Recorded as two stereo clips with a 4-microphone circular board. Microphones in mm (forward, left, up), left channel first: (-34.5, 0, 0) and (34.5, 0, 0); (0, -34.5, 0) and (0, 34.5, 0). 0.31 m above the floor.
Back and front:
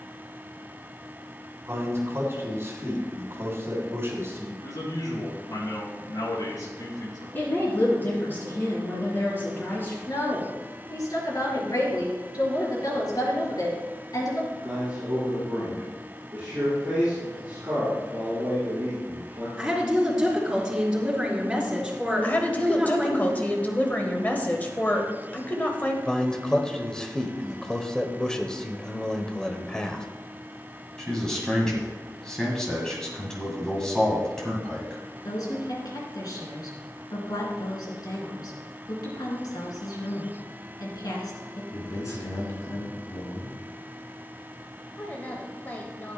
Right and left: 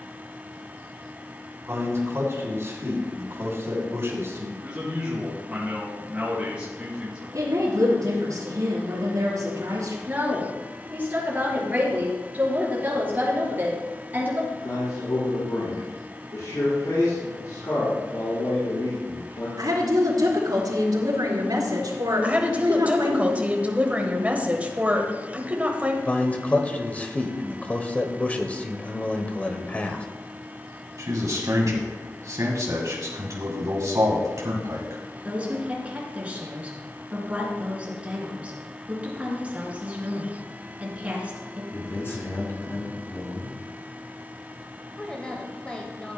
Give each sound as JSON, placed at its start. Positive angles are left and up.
{"t": 1.7, "sound": "a man speaking", "azimuth_deg": 45, "distance_m": 2.5}
{"t": 4.6, "sound": "a man speaking", "azimuth_deg": 165, "distance_m": 4.0}
{"t": 7.3, "sound": "a woman speaking", "azimuth_deg": 125, "distance_m": 4.0}
{"t": 10.1, "sound": "a woman speaking", "azimuth_deg": 155, "distance_m": 5.0}
{"t": 14.5, "sound": "a man speaking", "azimuth_deg": -70, "distance_m": 5.0}
{"t": 19.6, "sound": "a woman speaking", "azimuth_deg": 85, "distance_m": 3.5}
{"t": 22.2, "sound": "a woman speaking", "azimuth_deg": 135, "distance_m": 1.3}
{"t": 26.1, "sound": "a man speaking", "azimuth_deg": -115, "distance_m": 1.0}
{"t": 31.0, "sound": "a man speaking", "azimuth_deg": 100, "distance_m": 1.8}
{"t": 35.2, "sound": "a woman speaking", "azimuth_deg": 160, "distance_m": 3.0}
{"t": 41.7, "sound": "a man speaking", "azimuth_deg": -140, "distance_m": 3.5}
{"t": 45.0, "sound": "a woman speaking", "azimuth_deg": -150, "distance_m": 1.1}